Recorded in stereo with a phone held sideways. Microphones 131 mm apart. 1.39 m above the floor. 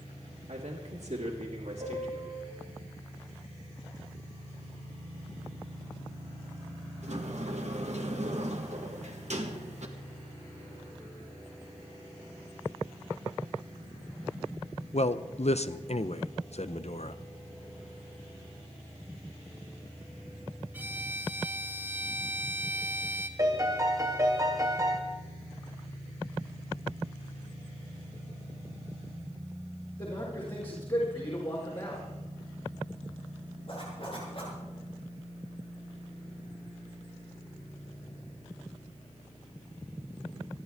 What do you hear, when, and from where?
0.5 s a man speaking: 85° right, 2.5 m
1.8 s a piano: 65° right (ahead or behind), 1.7 m
7.0 s a sliding door: 70° right (ahead or behind), 1.4 m
14.9 s a man speaking: 60° left (ahead or behind), 0.7 m
20.7 s a violin: 15° right (ahead or behind), 1.0 m
23.4 s a piano: 30° right (ahead or behind), 1.5 m
30.0 s a man speaking: 50° left (ahead or behind), 6 m
33.7 s a zipper: 50° left (ahead or behind), 7 m